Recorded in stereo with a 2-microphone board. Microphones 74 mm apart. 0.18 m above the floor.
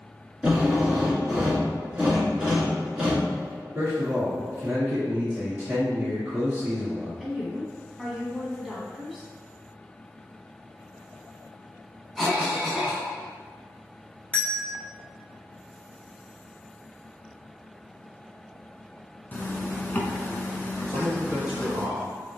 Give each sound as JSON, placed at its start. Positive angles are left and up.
{"t": 0.4, "sound": "a drill", "side_deg": -10, "distance_m": 1.6}
{"t": 3.8, "sound": "a man speaking", "side_deg": -25, "distance_m": 1.7}
{"t": 7.2, "sound": "a woman speaking", "side_deg": 0, "distance_m": 1.2}
{"t": 12.2, "sound": "a cough", "side_deg": 0, "distance_m": 1.7}
{"t": 14.3, "sound": "a bell", "side_deg": 20, "distance_m": 1.1}
{"t": 19.3, "sound": "a zipper", "side_deg": 25, "distance_m": 0.7}
{"t": 20.9, "sound": "a man speaking", "side_deg": -40, "distance_m": 1.4}